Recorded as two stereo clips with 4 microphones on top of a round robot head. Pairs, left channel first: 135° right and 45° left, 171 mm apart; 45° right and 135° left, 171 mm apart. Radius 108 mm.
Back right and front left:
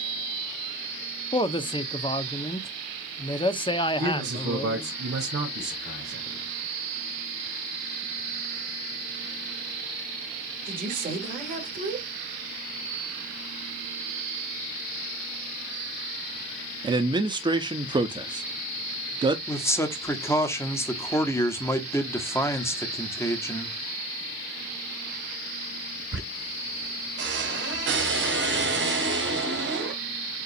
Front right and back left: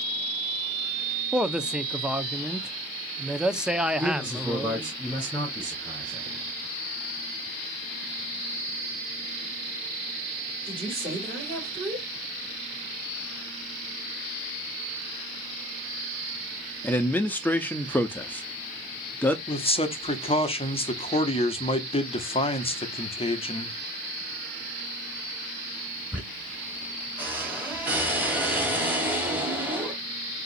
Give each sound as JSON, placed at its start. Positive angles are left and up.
{"t": 1.3, "sound": "a woman speaking", "azimuth_deg": -145, "distance_m": 0.8}
{"t": 4.0, "sound": "a man speaking", "azimuth_deg": 50, "distance_m": 2.5}
{"t": 10.7, "sound": "a woman speaking", "azimuth_deg": 80, "distance_m": 3.0}
{"t": 16.8, "sound": "a man speaking", "azimuth_deg": 25, "distance_m": 0.7}
{"t": 19.5, "sound": "a man speaking", "azimuth_deg": -70, "distance_m": 1.0}
{"t": 26.1, "sound": "a squeak", "azimuth_deg": 55, "distance_m": 1.7}